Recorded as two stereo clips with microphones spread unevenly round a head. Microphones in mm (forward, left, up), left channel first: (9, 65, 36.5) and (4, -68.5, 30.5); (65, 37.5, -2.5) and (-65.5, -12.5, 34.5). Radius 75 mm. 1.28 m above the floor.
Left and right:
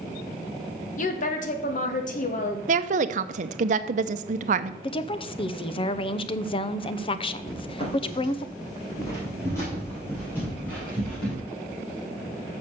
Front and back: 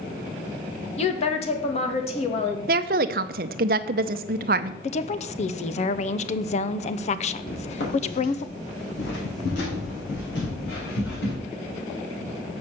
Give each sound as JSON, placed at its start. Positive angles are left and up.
{"t": 1.0, "sound": "a woman speaking", "azimuth_deg": 60, "distance_m": 1.7}
{"t": 2.7, "sound": "a woman speaking", "azimuth_deg": -130, "distance_m": 0.6}
{"t": 4.8, "sound": "a woman speaking", "azimuth_deg": 40, "distance_m": 0.6}
{"t": 7.5, "sound": "footsteps", "azimuth_deg": 45, "distance_m": 3.0}